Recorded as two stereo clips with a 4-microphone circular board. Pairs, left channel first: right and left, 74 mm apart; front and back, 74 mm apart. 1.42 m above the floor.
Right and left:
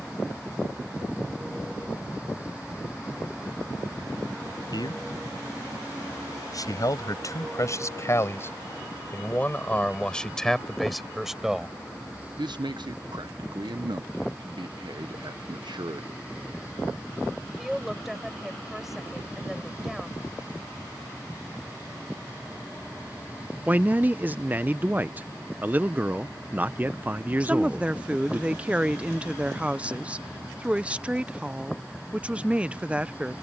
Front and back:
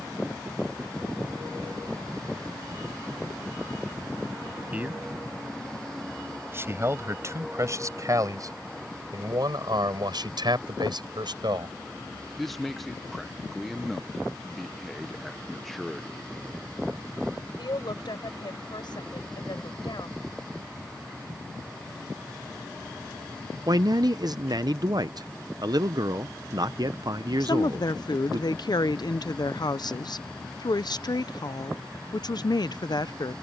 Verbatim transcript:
Here she held her two precious callies in one arm while she tapped the base of her skull. This makes it practically a number, the egg at maturity. Theo looked up at him for a second and then looked down. Why, Nanny is Nanny Dwight, a little girl, not yet five years Some old. Some of their food they carried into their houses through a straight hall which was made for that purpose.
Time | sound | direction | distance
4.7 | a man speaking | 110° right | ?
12.4 | a man speaking | 90° left | ?
17.6 | a woman speaking | 5° left | ?
23.7 | a man speaking | 155° left | ?
27.4 | a woman speaking | 20° left | ?